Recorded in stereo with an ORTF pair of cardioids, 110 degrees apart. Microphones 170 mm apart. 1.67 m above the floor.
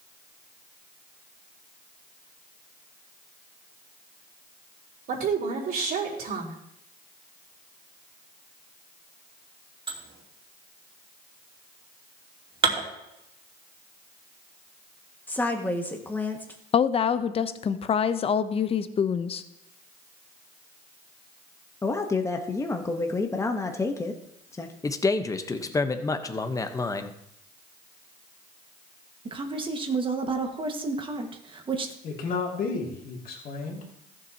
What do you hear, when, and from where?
5.1 s a woman speaking: 65° right, 4 m
9.9 s dishes clattering: 35° right, 2.5 m
15.3 s a woman speaking: 10° left, 1.6 m
16.7 s a woman speaking: 35° left, 0.6 m
21.8 s a man speaking: 15° left, 1.0 m
24.8 s a man speaking: 20° left, 0.9 m
29.2 s a woman speaking: 30° right, 1.5 m
32.0 s a man speaking: 60° left, 2.5 m